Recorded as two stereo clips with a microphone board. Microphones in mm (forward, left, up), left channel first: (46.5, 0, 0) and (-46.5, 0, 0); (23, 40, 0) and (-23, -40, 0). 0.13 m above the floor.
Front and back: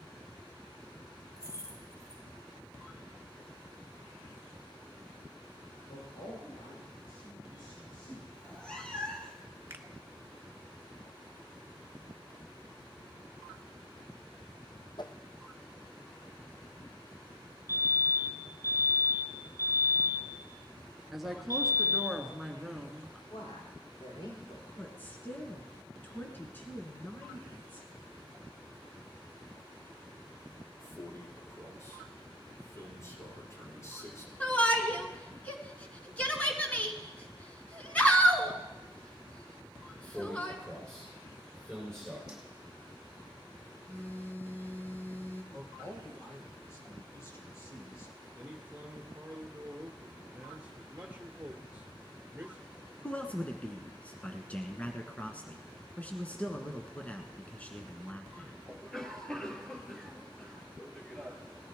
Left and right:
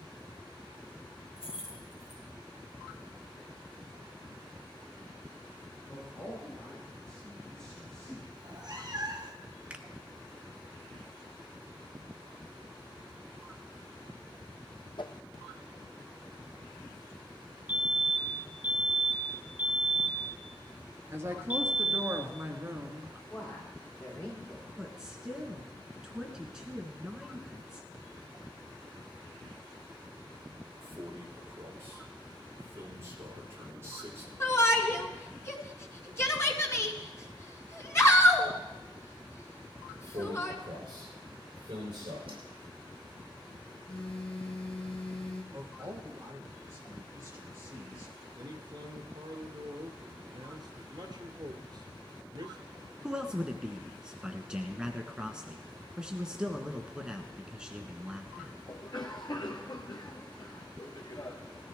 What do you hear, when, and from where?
1.4 s keys jangling: 50° left, 2.5 m
5.9 s a man speaking: 25° right, 8.5 m
8.4 s a cat meowing: 80° right, 1.8 m
9.7 s a finger snap: straight behind, 1.0 m
15.0 s a whoosh: 35° left, 0.8 m
17.7 s a fire alarm: 45° left, 4.5 m
21.1 s a woman speaking: 95° right, 1.6 m
23.3 s a man speaking: straight ahead, 9 m
24.8 s a woman speaking: 45° right, 1.8 m
30.8 s a man speaking: 60° right, 7 m
34.4 s a shout: 55° left, 1.9 m
40.0 s a man speaking: 85° right, 9 m
42.3 s a whoosh: 100° right, 5.5 m
43.9 s a phone buzzing: 65° left, 1.7 m
45.5 s a man speaking: 60° right, 3.5 m
48.4 s a man speaking: 110° right, 1.9 m
53.0 s a man speaking: 50° right, 1.2 m
58.7 s a cough: 80° left, 2 m